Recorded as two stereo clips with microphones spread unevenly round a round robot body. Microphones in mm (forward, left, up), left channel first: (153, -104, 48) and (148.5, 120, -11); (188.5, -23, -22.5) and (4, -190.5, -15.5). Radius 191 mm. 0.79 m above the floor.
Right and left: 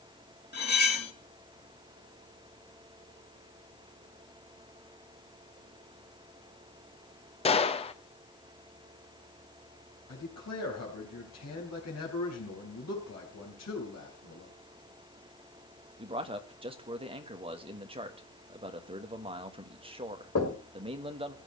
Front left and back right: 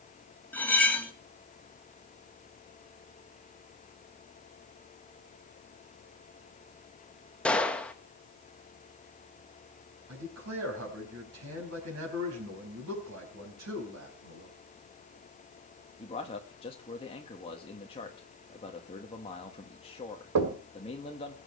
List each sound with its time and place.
0.5 s cutlery clinking: 40° right, 2.5 m
7.5 s a gunshot: 30° right, 1.1 m
10.1 s a man speaking: 120° right, 4.5 m
16.0 s a man speaking: 100° left, 1.2 m
20.4 s knocking: 145° right, 1.9 m